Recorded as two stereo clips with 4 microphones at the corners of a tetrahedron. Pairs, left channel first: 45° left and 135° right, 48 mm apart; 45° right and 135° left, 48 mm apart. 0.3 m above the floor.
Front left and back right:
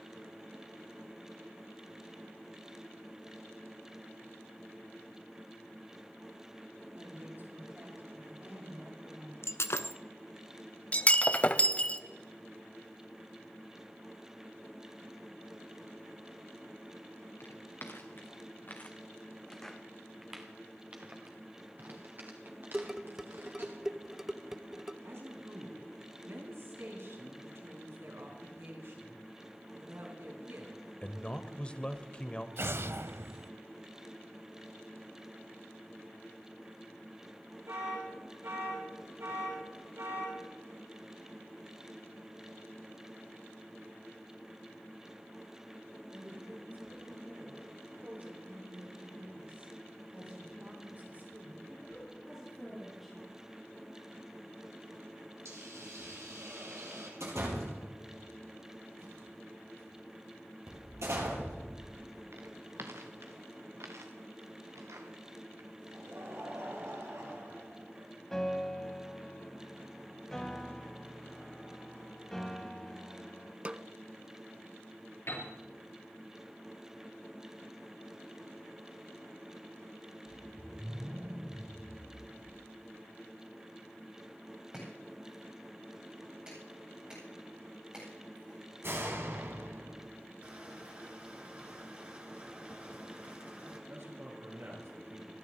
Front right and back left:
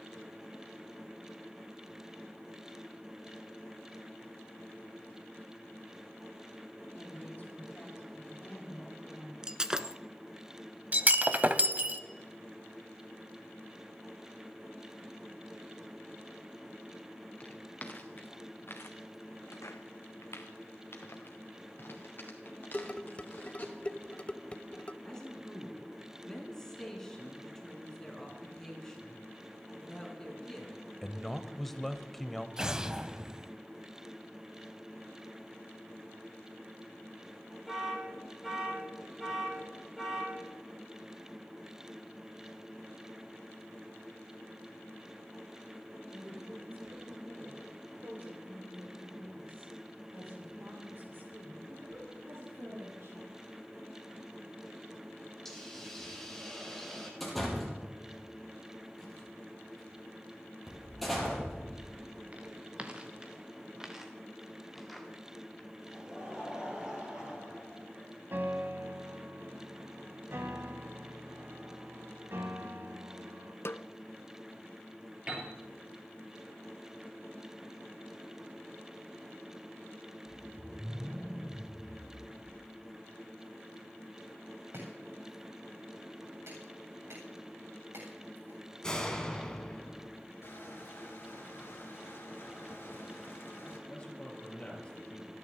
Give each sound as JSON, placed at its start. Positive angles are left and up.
{"t": 6.9, "sound": "a woman speaking", "azimuth_deg": -105, "distance_m": 9.0}
{"t": 9.4, "sound": "breaking glass", "azimuth_deg": 60, "distance_m": 0.7}
{"t": 10.9, "sound": "breaking glass", "azimuth_deg": 95, "distance_m": 0.7}
{"t": 17.4, "sound": "footsteps", "azimuth_deg": 20, "distance_m": 2.5}
{"t": 22.7, "sound": "dishes clattering", "azimuth_deg": -65, "distance_m": 0.6}
{"t": 25.1, "sound": "a woman speaking", "azimuth_deg": -120, "distance_m": 3.5}
{"t": 31.0, "sound": "a man speaking", "azimuth_deg": 30, "distance_m": 1.0}
{"t": 32.6, "sound": "an explosion", "azimuth_deg": -150, "distance_m": 0.5}
{"t": 37.7, "sound": "an alarm", "azimuth_deg": -135, "distance_m": 10.0}
{"t": 46.1, "sound": "a woman speaking", "azimuth_deg": 170, "distance_m": 9.0}
{"t": 51.7, "sound": "a woman speaking", "azimuth_deg": 140, "distance_m": 5.0}
{"t": 55.5, "sound": "a hiss", "azimuth_deg": -125, "distance_m": 3.5}
{"t": 57.2, "sound": "a door slam", "azimuth_deg": -130, "distance_m": 5.5}
{"t": 62.3, "sound": "footsteps", "azimuth_deg": -165, "distance_m": 2.5}
{"t": 65.8, "sound": "laughter", "azimuth_deg": -155, "distance_m": 8.5}
{"t": 68.3, "sound": "a piano", "azimuth_deg": 120, "distance_m": 1.4}
{"t": 73.7, "sound": "a snare drum", "azimuth_deg": -75, "distance_m": 0.5}
{"t": 75.3, "sound": "a piano", "azimuth_deg": 65, "distance_m": 5.0}
{"t": 80.2, "sound": "a whoosh", "azimuth_deg": -175, "distance_m": 9.5}
{"t": 84.7, "sound": "chopping", "azimuth_deg": 150, "distance_m": 8.5}
{"t": 88.8, "sound": "a door slam", "azimuth_deg": -115, "distance_m": 2.0}
{"t": 90.4, "sound": "crushing", "azimuth_deg": -75, "distance_m": 3.0}
{"t": 93.9, "sound": "a man speaking", "azimuth_deg": -110, "distance_m": 5.0}